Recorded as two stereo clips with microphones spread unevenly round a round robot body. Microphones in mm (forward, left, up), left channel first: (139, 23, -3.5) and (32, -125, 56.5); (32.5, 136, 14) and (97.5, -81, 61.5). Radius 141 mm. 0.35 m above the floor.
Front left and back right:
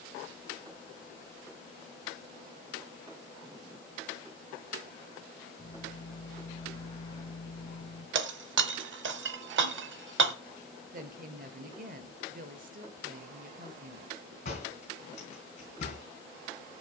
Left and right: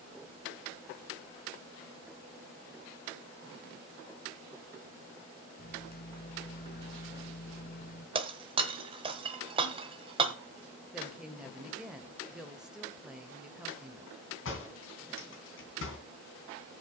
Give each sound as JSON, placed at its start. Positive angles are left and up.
{"t": 5.6, "sound": "a microwave", "azimuth_deg": 105, "distance_m": 1.8}
{"t": 8.2, "sound": "breaking glass", "azimuth_deg": -145, "distance_m": 0.9}
{"t": 10.9, "sound": "a woman speaking", "azimuth_deg": -170, "distance_m": 1.1}
{"t": 14.4, "sound": "a door slam", "azimuth_deg": 105, "distance_m": 3.0}